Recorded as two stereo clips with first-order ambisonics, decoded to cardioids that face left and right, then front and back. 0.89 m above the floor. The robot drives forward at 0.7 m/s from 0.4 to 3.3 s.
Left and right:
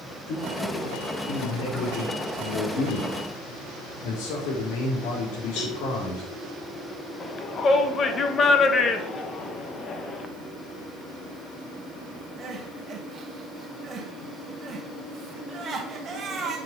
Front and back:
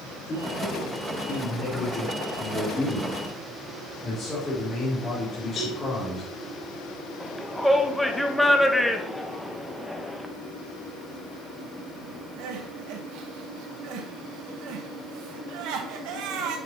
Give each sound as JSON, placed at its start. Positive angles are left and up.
{"t": 0.3, "sound": "a man speaking", "azimuth_deg": 50, "distance_m": 3.5}
{"t": 5.6, "sound": "a cowbell", "azimuth_deg": 55, "distance_m": 3.5}
{"t": 7.2, "sound": "a shout", "azimuth_deg": 90, "distance_m": 0.9}
{"t": 12.4, "sound": "crying", "azimuth_deg": -160, "distance_m": 1.7}